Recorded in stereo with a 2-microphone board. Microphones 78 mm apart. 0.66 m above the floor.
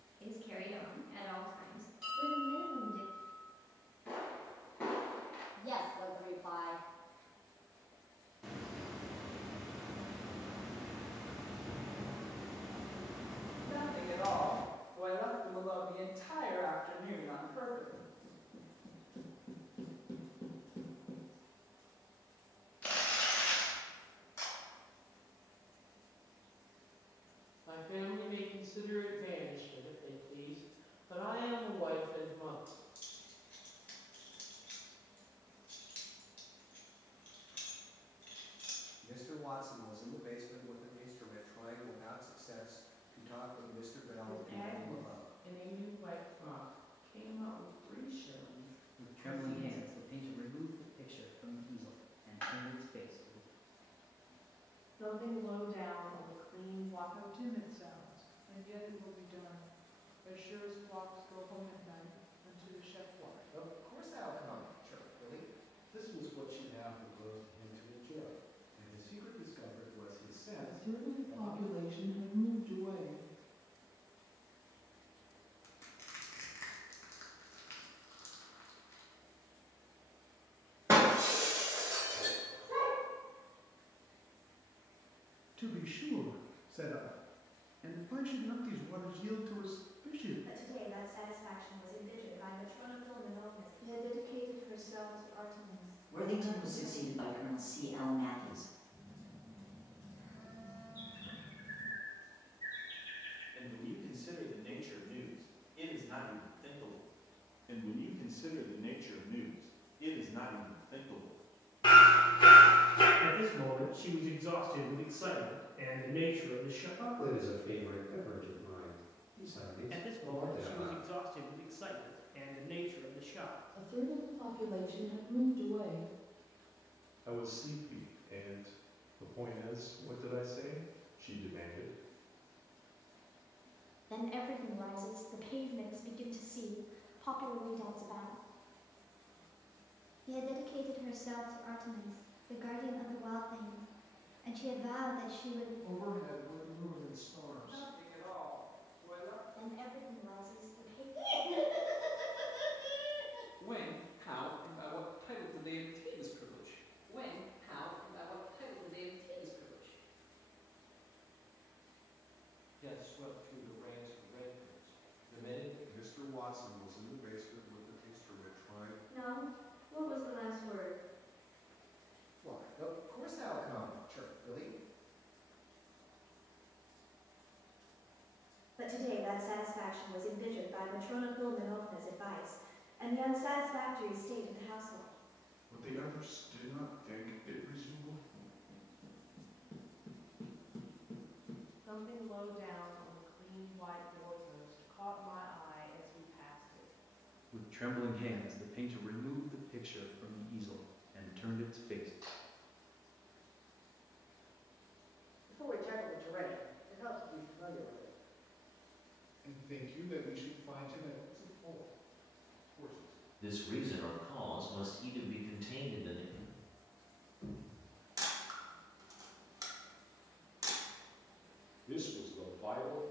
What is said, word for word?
is carried on at all times with a minimum de- Yes was the reply. Nothing at all, though I left them alone the entire afternoon on purpose. My family may consider it banishment if they please, but I am a wife and mother. Mister Watson was in the basement with an instrument trying without success to talk with Mister Bell in the room above. In a new white frock, came out with three shillings. With trembling hands, the painter removed the picture from the easel and turned its face to the Something low down on the clean block. How timid sounds, and yet it will be done. As sure as flocks go home at night unto the sheepfold. Of course I'll come, chirped Billy. This was what should have proposed him to enjoy, and his secret discovered was his sense. A third of the population had moved away. To be sure, said I, and why should not these waters yield to a suspicion? But today that satisfaction was embittered by matronal monotonous. He had dedicated herself to Artemis. Worthington was succeeded by Colonel C L Matthews. And when you consider the nature of news, it is not even thinkable. And when you consider the nature of news, it is not even thinkable. At this moment, she was exhausted with excitement and the nature of the shock. Chocolate is a favorite beverage of mine. Besides, at this moment, she was exhausted with excitement and the nature of the shock. A third of the population had moved away. I was sleepy, and the point is, what did I say? She demanded. Then everything rises, the pavements begin to see, popular redoubts about. He had dedicated herself to Artemis, the guardian of the wild things, and she had vowed that she would... Overhead were the moon and stars. Nothing at all. So I left... Then everything rises, the pavement... When, how, and by what title would they obtain this privilege? When, how, and by what title would they obtain this privilege? Death swept through the ranks of redcoats. The men... Mister Watson was in the basement with an instrument trying... No. What was the last word? Why, of course I'll come, chirped Billy. But today that satisfaction was embittered by Matrona Filmenovna's advice and the unsatisfactory state of the household. But the others did not think it reasonable. Something low down on the clean white doorpost caught my eye as we passed it. With trembling hands, the painter removed the picture from the easel and turned its face. Before we tackle the terrain, it helps to be familiar with it. And think you that we should find him at all horses? This reason or cause must either be contained in the name. This was the vital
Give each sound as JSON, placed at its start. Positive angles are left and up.
{"t": 0.2, "sound": "a woman speaking", "side_deg": 5, "distance_m": 1.0}
{"t": 2.0, "sound": "a bell", "side_deg": -5, "distance_m": 1.2}
{"t": 4.0, "sound": "a pop", "side_deg": 25, "distance_m": 1.3}
{"t": 5.5, "sound": "a woman speaking", "side_deg": 50, "distance_m": 1.9}
{"t": 8.4, "sound": "a hiss", "side_deg": 0, "distance_m": 0.5}
{"t": 13.6, "sound": "a woman speaking", "side_deg": 30, "distance_m": 1.5}
{"t": 17.9, "sound": "footsteps", "side_deg": 70, "distance_m": 1.9}
{"t": 22.8, "sound": "crumpling", "side_deg": 20, "distance_m": 0.6}
{"t": 24.4, "sound": "a camera shutter", "side_deg": 35, "distance_m": 1.2}
{"t": 27.7, "sound": "a woman speaking", "side_deg": 45, "distance_m": 1.0}
{"t": 32.7, "sound": "keys jangling", "side_deg": 20, "distance_m": 1.0}
{"t": 39.0, "sound": "a man speaking", "side_deg": 5, "distance_m": 0.8}
{"t": 44.3, "sound": "a woman speaking", "side_deg": 15, "distance_m": 0.7}
{"t": 49.0, "sound": "a man speaking", "side_deg": 20, "distance_m": 0.5}
{"t": 52.4, "sound": "a clap", "side_deg": 15, "distance_m": 0.9}
{"t": 55.0, "sound": "a woman speaking", "side_deg": 30, "distance_m": 1.8}
{"t": 57.1, "sound": "a woman speaking", "side_deg": -10, "distance_m": 0.6}
{"t": 63.2, "sound": "a man speaking", "side_deg": -5, "distance_m": 1.2}
{"t": 65.9, "sound": "a man speaking", "side_deg": 35, "distance_m": 0.8}
{"t": 70.7, "sound": "a woman speaking", "side_deg": -15, "distance_m": 1.8}
{"t": 75.6, "sound": "crushing", "side_deg": 35, "distance_m": 0.6}
{"t": 80.9, "sound": "breaking glass", "side_deg": -35, "distance_m": 1.3}
{"t": 85.6, "sound": "a man speaking", "side_deg": -15, "distance_m": 0.6}
{"t": 90.5, "sound": "a woman speaking", "side_deg": -30, "distance_m": 1.6}
{"t": 93.8, "sound": "a woman speaking", "side_deg": -45, "distance_m": 0.8}
{"t": 96.1, "sound": "a man speaking", "side_deg": 55, "distance_m": 1.5}
{"t": 98.9, "sound": "a phone buzzing", "side_deg": 45, "distance_m": 1.4}
{"t": 101.0, "sound": "a bird", "side_deg": 50, "distance_m": 1.0}
{"t": 103.5, "sound": "a man speaking", "side_deg": -5, "distance_m": 1.5}
{"t": 107.7, "sound": "a man speaking", "side_deg": 45, "distance_m": 0.7}
{"t": 111.8, "sound": "hammering", "side_deg": 80, "distance_m": 0.6}
{"t": 113.2, "sound": "a man speaking", "side_deg": -30, "distance_m": 1.4}
{"t": 117.0, "sound": "a man speaking", "side_deg": 40, "distance_m": 1.8}
{"t": 119.9, "sound": "a man speaking", "side_deg": 5, "distance_m": 0.5}
{"t": 123.8, "sound": "a woman speaking", "side_deg": -35, "distance_m": 0.9}
{"t": 127.2, "sound": "a man speaking", "side_deg": -40, "distance_m": 0.7}
{"t": 134.1, "sound": "a woman speaking", "side_deg": 10, "distance_m": 0.6}
{"t": 140.3, "sound": "a woman speaking", "side_deg": 5, "distance_m": 0.6}
{"t": 145.8, "sound": "a woman speaking", "side_deg": 40, "distance_m": 1.7}
{"t": 147.6, "sound": "a woman speaking", "side_deg": 60, "distance_m": 1.5}
{"t": 149.6, "sound": "a woman speaking", "side_deg": 70, "distance_m": 2.0}
{"t": 151.1, "sound": "laughter", "side_deg": 45, "distance_m": 1.0}
{"t": 153.6, "sound": "a man speaking", "side_deg": 45, "distance_m": 0.7}
{"t": 157.1, "sound": "a man speaking", "side_deg": 25, "distance_m": 1.6}
{"t": 162.8, "sound": "a man speaking", "side_deg": 30, "distance_m": 0.7}
{"t": 165.9, "sound": "a man speaking", "side_deg": 65, "distance_m": 1.8}
{"t": 169.1, "sound": "a woman speaking", "side_deg": -10, "distance_m": 1.4}
{"t": 172.4, "sound": "a man speaking", "side_deg": -5, "distance_m": 1.3}
{"t": 178.8, "sound": "a woman speaking", "side_deg": -25, "distance_m": 0.7}
{"t": 185.7, "sound": "a man speaking", "side_deg": -5, "distance_m": 1.0}
{"t": 188.3, "sound": "footsteps", "side_deg": -10, "distance_m": 1.4}
{"t": 191.9, "sound": "a woman speaking", "side_deg": 20, "distance_m": 0.7}
{"t": 197.5, "sound": "a man speaking", "side_deg": -10, "distance_m": 0.6}
{"t": 202.2, "sound": "a camera shutter", "side_deg": -45, "distance_m": 1.6}
{"t": 205.5, "sound": "a man speaking", "side_deg": 40, "distance_m": 1.4}
{"t": 209.4, "sound": "a man speaking", "side_deg": 0, "distance_m": 0.9}
{"t": 211.2, "sound": "a man speaking", "side_deg": 25, "distance_m": 1.6}
{"t": 213.4, "sound": "a man speaking", "side_deg": 10, "distance_m": 0.7}
{"t": 216.3, "sound": "a thud", "side_deg": 55, "distance_m": 1.2}
{"t": 218.2, "sound": "a camera shutter", "side_deg": -50, "distance_m": 0.6}
{"t": 221.9, "sound": "a man speaking", "side_deg": 15, "distance_m": 0.7}